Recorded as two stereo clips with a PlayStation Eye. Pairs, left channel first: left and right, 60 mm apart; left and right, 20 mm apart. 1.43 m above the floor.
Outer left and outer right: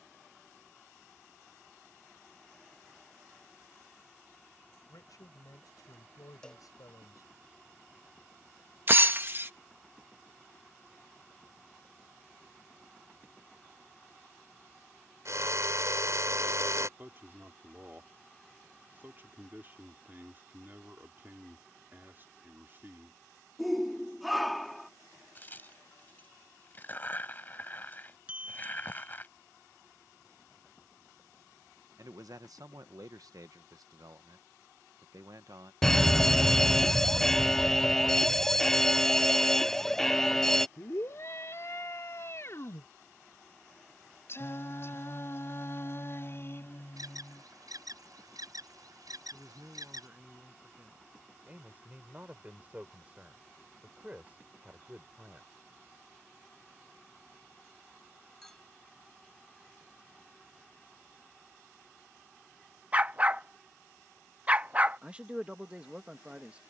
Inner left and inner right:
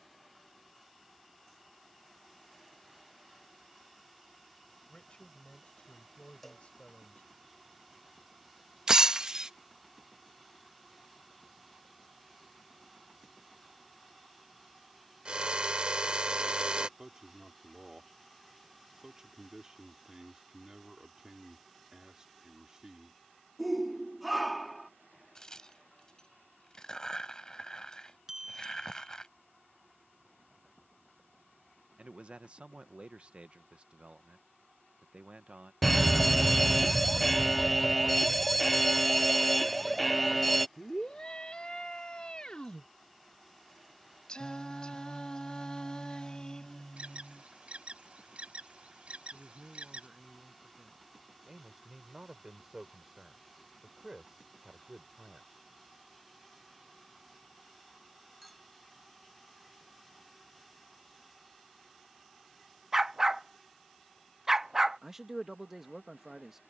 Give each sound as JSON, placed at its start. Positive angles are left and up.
{"t": 4.9, "sound": "a man speaking", "side_deg": 75}
{"t": 6.4, "sound": "a cowbell", "side_deg": 15}
{"t": 8.9, "sound": "breaking glass", "side_deg": -40}
{"t": 15.2, "sound": "a drill", "side_deg": -55}
{"t": 17.0, "sound": "a man speaking", "side_deg": -35}
{"t": 23.6, "sound": "a shout", "side_deg": 0}
{"t": 25.4, "sound": "a crack", "side_deg": 30}
{"t": 28.3, "sound": "a bell", "side_deg": -20}
{"t": 32.0, "sound": "a man speaking", "side_deg": -75}
{"t": 35.8, "sound": "a fire alarm", "side_deg": 5}
{"t": 40.8, "sound": "a scream", "side_deg": 50}
{"t": 44.3, "sound": "singing", "side_deg": 40}
{"t": 47.0, "sound": "an alarm", "side_deg": -85}
{"t": 49.3, "sound": "a man speaking", "side_deg": -30}
{"t": 51.5, "sound": "a man speaking", "side_deg": -25}
{"t": 58.4, "sound": "a clink", "side_deg": 5}
{"t": 62.9, "sound": "a dog barking", "side_deg": -25}
{"t": 65.0, "sound": "a man speaking", "side_deg": -20}